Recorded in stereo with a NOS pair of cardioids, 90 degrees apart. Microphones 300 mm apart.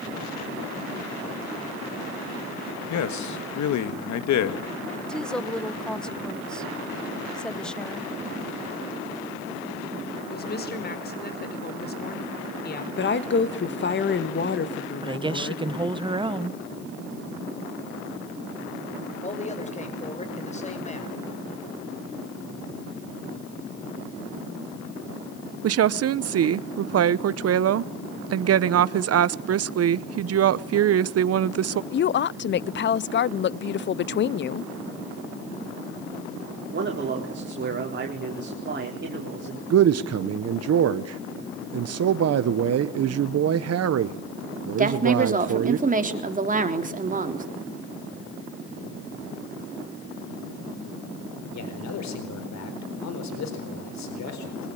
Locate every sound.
2.9 s a man speaking: 70° left, 2 m
5.1 s a woman speaking: 5° left, 1.5 m
10.3 s a woman speaking: 30° left, 4.5 m
13.0 s a woman speaking: 40° left, 2.5 m
15.0 s a woman speaking: 15° right, 1.3 m
19.2 s a man speaking: 25° left, 7 m
25.6 s a woman speaking: 55° right, 0.9 m
31.9 s a woman speaking: 40° left, 0.5 m
36.7 s a man speaking: 35° right, 4.5 m
39.7 s a man speaking: 60° right, 1.3 m
44.8 s a woman speaking: 25° right, 3.5 m
51.5 s a man speaking: 65° left, 4.5 m